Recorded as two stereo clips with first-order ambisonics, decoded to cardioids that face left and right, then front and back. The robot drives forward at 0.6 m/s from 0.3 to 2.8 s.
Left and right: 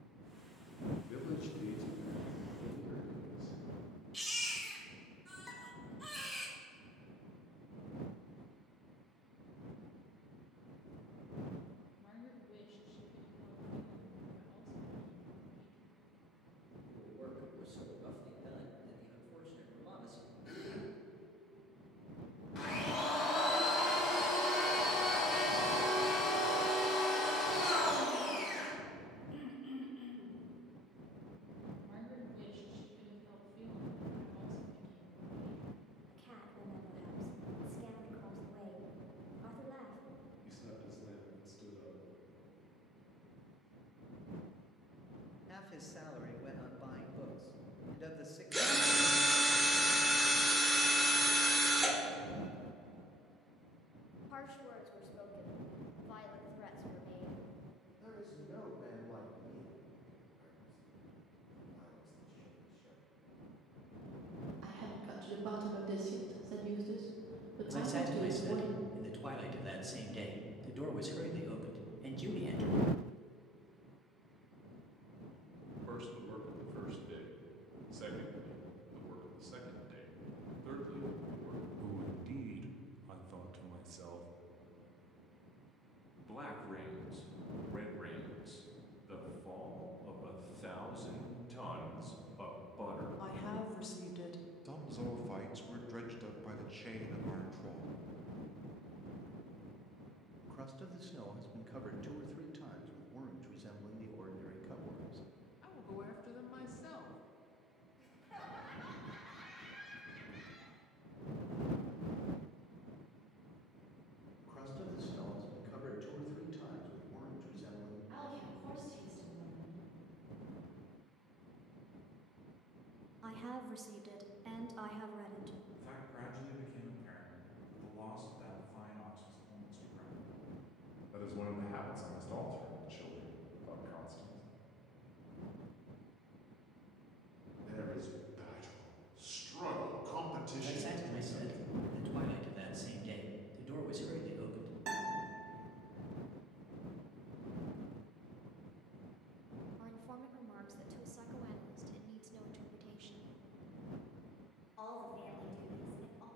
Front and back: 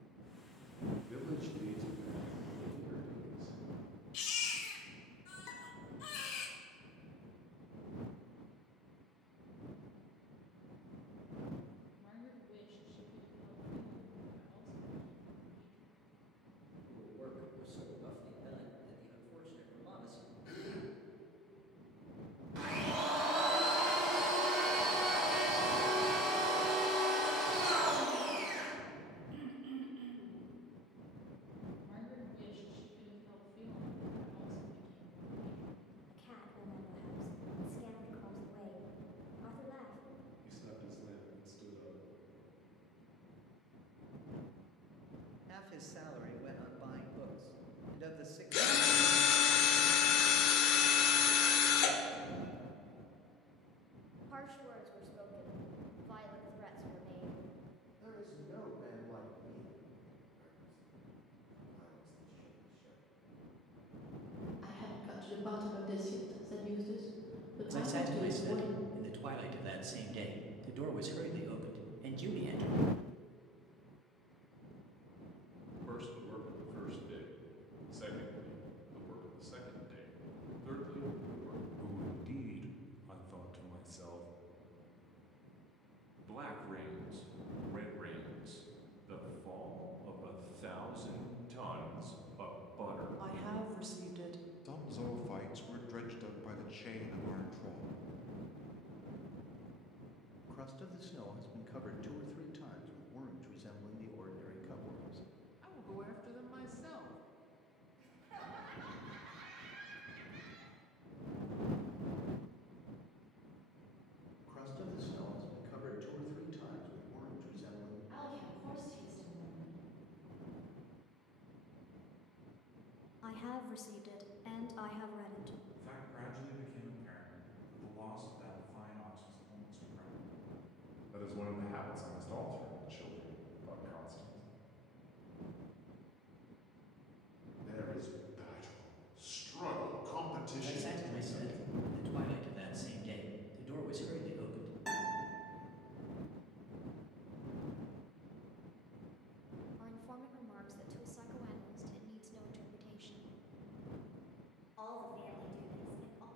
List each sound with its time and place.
1.0 s a man speaking: 80° left, 0.8 m; by 3.6 s 145° left, 1.2 m
4.1 s a baby crying: straight ahead, 0.9 m
5.5 s a guitar: 15° left, 0.8 m
12.0 s a woman speaking: 45° left, 0.6 m
16.9 s a man speaking: 135° right, 1.8 m
20.4 s a gasp: 30° left, 1.6 m
22.6 s a blender: 145° left, 2 m
29.3 s throat clearing: 170° left, 1.8 m
31.8 s a woman speaking: 80° right, 0.9 m
36.1 s a woman speaking: 40° right, 0.8 m
40.4 s a man speaking: straight behind, 1.8 m
45.5 s a man speaking: 170° left, 0.6 m
48.5 s a drill: 5° right, 0.7 m
54.3 s a woman speaking: 115° left, 0.7 m
58.0 s a man speaking: 175° left, 1.6 m
64.6 s a woman speaking: 85° right, 0.7 m
67.7 s a man speaking: 175° right, 0.9 m
75.9 s a man speaking: 105° right, 1.0 m
81.8 s a man speaking: 95° right, 0.6 m
86.2 s a man speaking: straight behind, 0.9 m
93.2 s a woman speaking: 135° left, 0.7 m
94.7 s a man speaking: 5° right, 0.5 m
100.4 s a man speaking: 40° right, 0.5 m
105.6 s a woman speaking: 100° left, 0.5 m
108.0 s laughter: straight behind, 1.0 m
114.4 s a man speaking: 25° left, 1.9 m
118.1 s a woman speaking: 110° right, 2 m
123.2 s a woman speaking: 25° right, 0.6 m
125.8 s a man speaking: 70° left, 1.2 m
131.1 s a man speaking: 75° left, 0.7 m
137.7 s a man speaking: 70° right, 1.5 m
140.6 s a man speaking: 105° right, 1.2 m
144.9 s a guitar: 100° right, 1.7 m
149.8 s a woman speaking: 100° right, 0.6 m
154.8 s a woman speaking: 45° left, 1.9 m